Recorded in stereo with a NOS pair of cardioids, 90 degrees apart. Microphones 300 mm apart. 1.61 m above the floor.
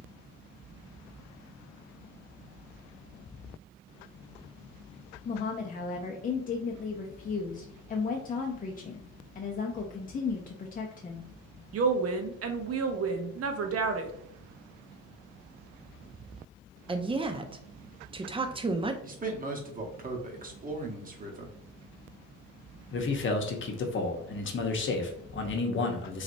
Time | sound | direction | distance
5.2 | a woman speaking | 30° left | 0.6 m
11.7 | a woman speaking | 50° right | 0.7 m
16.9 | a woman speaking | 15° right | 0.5 m
19.0 | a man speaking | 25° right | 1.0 m
22.9 | a man speaking | 40° left | 0.9 m